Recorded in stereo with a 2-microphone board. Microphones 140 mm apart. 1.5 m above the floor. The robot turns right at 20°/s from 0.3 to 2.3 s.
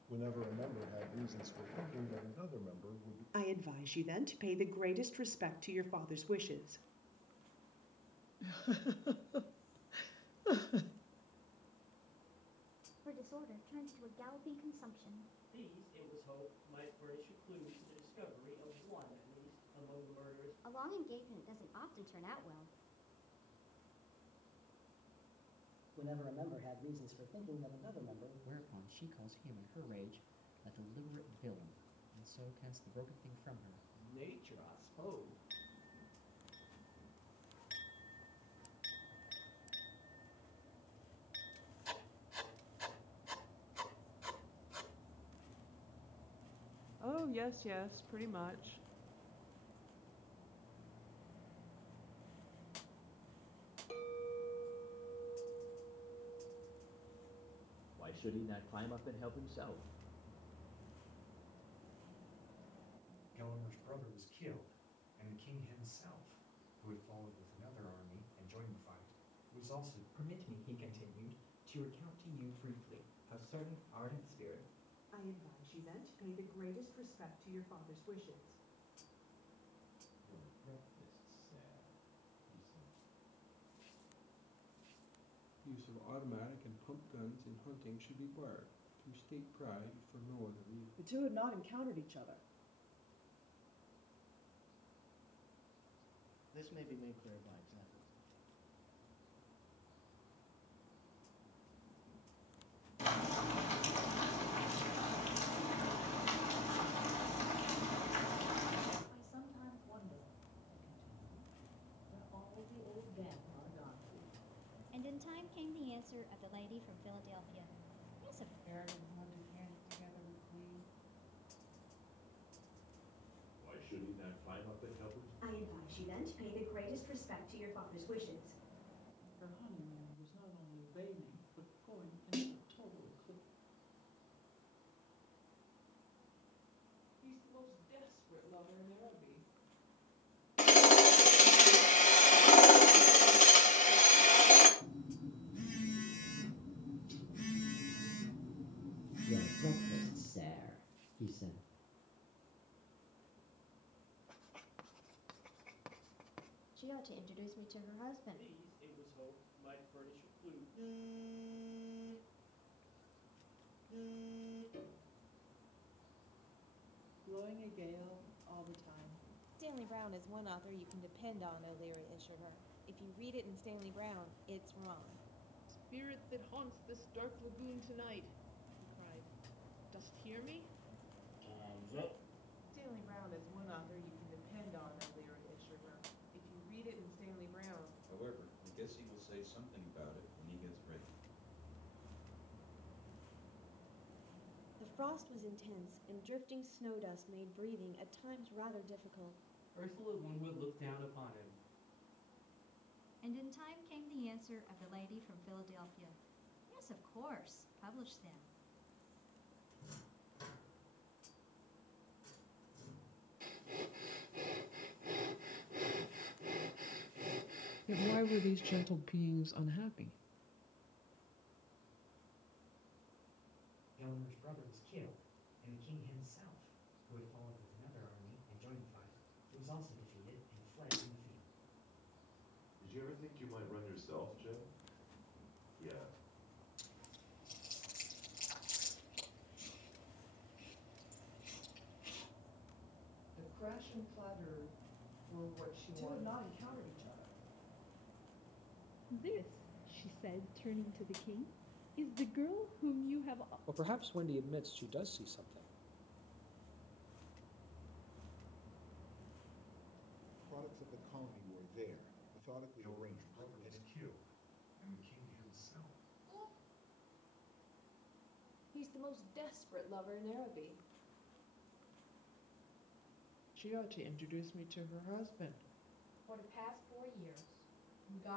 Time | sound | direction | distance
0.1 | a man speaking | 50° right | 1.2 m
3.3 | a woman speaking | 70° right (ahead or behind) | 1.0 m
8.4 | a giggle | 25° left (ahead or behind) | 0.6 m
13.1 | a woman speaking | 15° right (ahead or behind) | 0.9 m
15.5 | a man speaking | 85° left | 7.5 m
20.6 | a woman speaking | 20° left (ahead or behind) | 1.4 m
26.0 | a man speaking | 35° right (ahead or behind) | 2 m
28.4 | a man speaking | 80° right | 1.1 m
33.9 | a man speaking | 45° left (ahead or behind) | 2.5 m
35.5 | a clink | 10° right (ahead or behind) | 2.5 m
41.9 | writing | 5° right (ahead or behind) | 1.7 m
47.0 | a woman speaking | 15° right (ahead or behind) | 0.7 m
53.9 | a clink | 55° left (ahead or behind) | 1.8 m
58.0 | a man speaking | 30° left (ahead or behind) | 1.1 m
63.4 | a man speaking | 75° left (ahead or behind) | 7 m
70.1 | a man speaking | 50° left (ahead or behind) | 6.5 m
75.1 | a woman speaking | 25° left (ahead or behind) | 2 m
80.2 | a man speaking | 70° left (ahead or behind) | 7 m
85.6 | a man speaking | 55° left (ahead or behind) | 1.6 m
91.0 | a woman speaking | 75° right (ahead or behind) | 0.8 m
96.5 | a man speaking | 60° left (ahead or behind) | 2.0 m
103.0 | frying | 55° left (ahead or behind) | 3 m
109.1 | a man speaking | 60° left (ahead or behind) | 4.5 m
114.9 | a woman speaking | 45° right (ahead or behind) | 1.0 m
118.6 | a woman speaking | 75° left (ahead or behind) | 7 m
123.6 | a man speaking | 85° left | 4 m
125.4 | a woman speaking | 75° left (ahead or behind) | 7 m
129.4 | a woman speaking | 35° left (ahead or behind) | 4 m
132.3 | a snare drum | centre (ahead or behind) | 2.5 m
137.2 | a woman speaking | 80° left | 4 m
140.6 | hammering | 65° left (ahead or behind) | 1.2 m
144.8 | a phone buzzing | 80° left | 8 m
149.3 | a man speaking | 85° left | 1.4 m
154.3 | writing | 5° right (ahead or behind) | 0.9 m
156.8 | a woman speaking | 30° left (ahead or behind) | 1.8 m
158.4 | a man speaking | 50° left (ahead or behind) | 3.5 m
160.7 | a phone buzzing | 55° left (ahead or behind) | 7.5 m
164.7 | a piano | 85° left | 1.2 m
167.3 | a woman speaking | 60° right (ahead or behind) | 1.2 m
169.6 | a woman speaking | 45° right (ahead or behind) | 0.7 m
175.7 | a woman speaking | 65° right (ahead or behind) | 0.9 m
181.4 | a man speaking | 25° left (ahead or behind) | 4.5 m
182.7 | a woman speaking | 10° left (ahead or behind) | 3 m
188.1 | a man speaking | 65° left (ahead or behind) | 5.5 m
194.8 | a woman speaking | 50° right (ahead or behind) | 1.3 m
199.7 | a man speaking | 85° left | 8 m
203.2 | a woman speaking | centre (ahead or behind) | 1.8 m
209.7 | a cupboard door | 35° left (ahead or behind) | 6 m
213.4 | breathing | 85° right | 0.9 m
217.9 | a woman speaking | 90° left | 0.6 m
224.0 | a man speaking | 70° left (ahead or behind) | 6.5 m
230.9 | breaking glass | 10° right (ahead or behind) | 2 m
232.8 | a man speaking | 35° left (ahead or behind) | 4.5 m
236.8 | chewing | 85° left | 9 m
243.4 | a woman speaking | 80° left | 7 m
245.9 | a woman speaking | 70° left (ahead or behind) | 2.0 m
249.1 | a woman speaking | 70° left (ahead or behind) | 0.5 m
253.7 | a man speaking | 45° right (ahead or behind) | 0.6 m
260.4 | a man speaking | 60° right (ahead or behind) | 1.4 m
262.8 | a man speaking | 85° left | 9.5 m
266.3 | a child speaking | 30° right (ahead or behind) | 1.5 m
268.7 | a woman speaking | 30° left (ahead or behind) | 2.5 m
273.6 | a woman speaking | 65° left (ahead or behind) | 1.3 m
276.3 | a woman speaking | 90° left | 8.5 m